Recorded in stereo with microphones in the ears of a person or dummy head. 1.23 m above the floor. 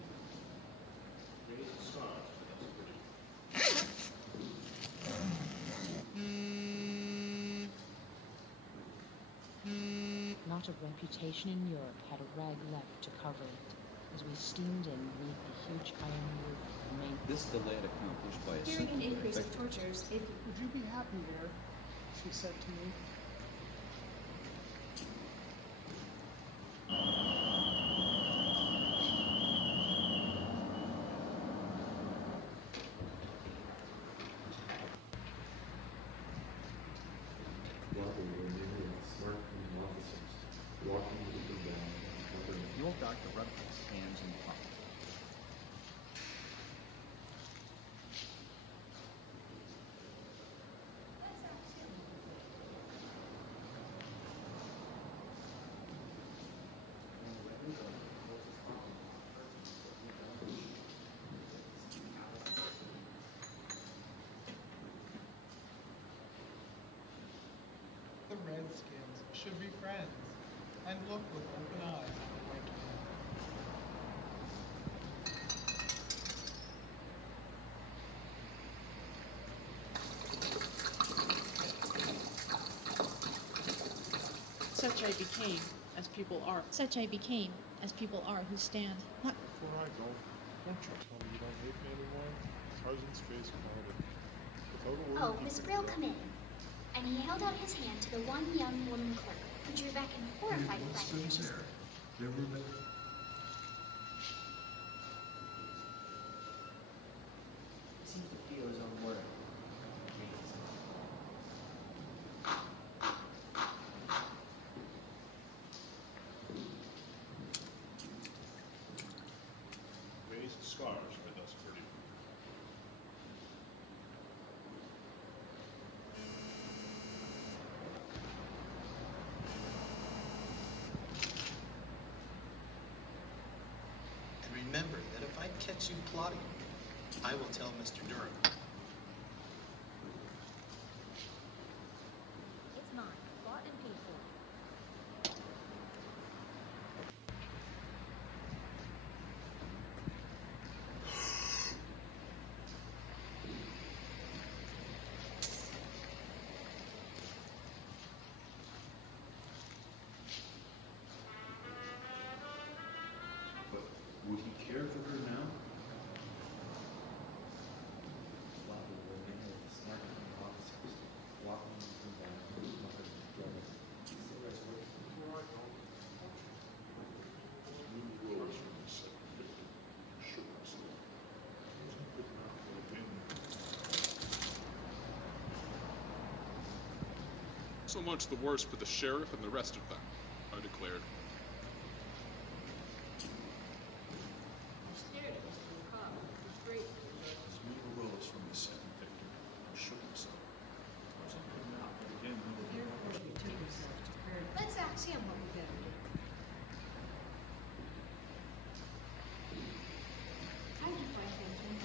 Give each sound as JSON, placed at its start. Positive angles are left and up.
{"t": 1.4, "sound": "a man speaking", "side_deg": 35, "distance_m": 8.5}
{"t": 3.5, "sound": "a zipper", "side_deg": 5, "distance_m": 0.8}
{"t": 6.1, "sound": "a phone buzzing", "side_deg": -5, "distance_m": 0.6}
{"t": 10.4, "sound": "a woman speaking", "side_deg": 30, "distance_m": 0.6}
{"t": 17.3, "sound": "a man speaking", "side_deg": 40, "distance_m": 0.8}
{"t": 18.7, "sound": "a woman speaking", "side_deg": -50, "distance_m": 1.9}
{"t": 20.4, "sound": "a man speaking", "side_deg": -20, "distance_m": 1.1}
{"t": 26.9, "sound": "an alarm", "side_deg": 35, "distance_m": 6.0}
{"t": 32.5, "sound": "running footsteps", "side_deg": 55, "distance_m": 7.5}
{"t": 37.9, "sound": "a man speaking", "side_deg": -45, "distance_m": 3.0}
{"t": 42.8, "sound": "a man speaking", "side_deg": 65, "distance_m": 0.8}
{"t": 46.1, "sound": "an explosion", "side_deg": 85, "distance_m": 5.0}
{"t": 51.2, "sound": "a woman speaking", "side_deg": -50, "distance_m": 3.5}
{"t": 57.2, "sound": "a man speaking", "side_deg": 65, "distance_m": 4.0}
{"t": 62.4, "sound": "a bell", "side_deg": -15, "distance_m": 0.9}
{"t": 68.3, "sound": "a woman speaking", "side_deg": -5, "distance_m": 3.0}
{"t": 75.2, "sound": "breaking glass", "side_deg": -20, "distance_m": 2.5}
{"t": 80.0, "sound": "a splash", "side_deg": -55, "distance_m": 1.2}
{"t": 84.8, "sound": "a woman speaking", "side_deg": 30, "distance_m": 0.9}
{"t": 86.7, "sound": "a woman speaking", "side_deg": -35, "distance_m": 0.7}
{"t": 89.4, "sound": "a man speaking", "side_deg": -50, "distance_m": 0.6}
{"t": 95.2, "sound": "a woman speaking", "side_deg": 15, "distance_m": 4.5}
{"t": 100.5, "sound": "a man speaking", "side_deg": -5, "distance_m": 7.0}
{"t": 102.7, "sound": "a flute", "side_deg": 80, "distance_m": 5.0}
{"t": 108.0, "sound": "a man speaking", "side_deg": 40, "distance_m": 5.5}
{"t": 112.4, "sound": "a clap", "side_deg": 65, "distance_m": 1.8}
{"t": 117.5, "sound": "a splash", "side_deg": 50, "distance_m": 0.7}
{"t": 120.3, "sound": "a man speaking", "side_deg": 40, "distance_m": 2.5}
{"t": 126.1, "sound": "a phone buzzing", "side_deg": 80, "distance_m": 2.5}
{"t": 131.1, "sound": "crumpling", "side_deg": 40, "distance_m": 1.4}
{"t": 134.4, "sound": "a man speaking", "side_deg": 5, "distance_m": 3.0}
{"t": 138.4, "sound": "tapping", "side_deg": -60, "distance_m": 0.5}
{"t": 142.8, "sound": "a woman speaking", "side_deg": 70, "distance_m": 0.5}
{"t": 145.2, "sound": "a pop", "side_deg": -40, "distance_m": 1.5}
{"t": 151.0, "sound": "breathing", "side_deg": 10, "distance_m": 0.9}
{"t": 155.4, "sound": "a dropped coin", "side_deg": -55, "distance_m": 0.9}
{"t": 161.2, "sound": "a trumpet", "side_deg": 40, "distance_m": 5.0}
{"t": 163.7, "sound": "a man speaking", "side_deg": 70, "distance_m": 6.0}
{"t": 168.6, "sound": "a man speaking", "side_deg": 40, "distance_m": 6.0}
{"t": 175.0, "sound": "a man speaking", "side_deg": 25, "distance_m": 8.0}
{"t": 177.7, "sound": "a man speaking", "side_deg": -50, "distance_m": 2.5}
{"t": 183.3, "sound": "tearing paper", "side_deg": -80, "distance_m": 1.3}
{"t": 187.9, "sound": "a man speaking", "side_deg": 0, "distance_m": 0.6}
{"t": 194.8, "sound": "a woman speaking", "side_deg": -45, "distance_m": 3.0}
{"t": 197.4, "sound": "a man speaking", "side_deg": 80, "distance_m": 5.0}
{"t": 202.6, "sound": "a woman speaking", "side_deg": -50, "distance_m": 4.0}
{"t": 204.5, "sound": "a woman speaking", "side_deg": 80, "distance_m": 5.0}
{"t": 210.8, "sound": "a woman speaking", "side_deg": -50, "distance_m": 3.5}